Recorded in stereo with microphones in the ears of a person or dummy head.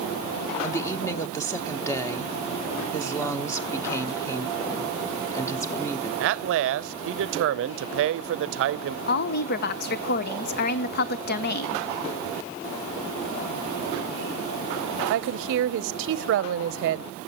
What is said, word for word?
On the evening of the second day, his lungs became painful, and his breathing. At last, he determined to pay for the type. All LibriVox recordings are in the public domain. I could hear his teeth rattle in his head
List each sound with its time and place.
0.6 s a woman speaking: 15° left (ahead or behind), 1.0 m
6.2 s a man speaking: 65° right (ahead or behind), 0.6 m
9.1 s a woman speaking: 50° left (ahead or behind), 0.5 m
15.1 s a woman speaking: 60° right (ahead or behind), 0.7 m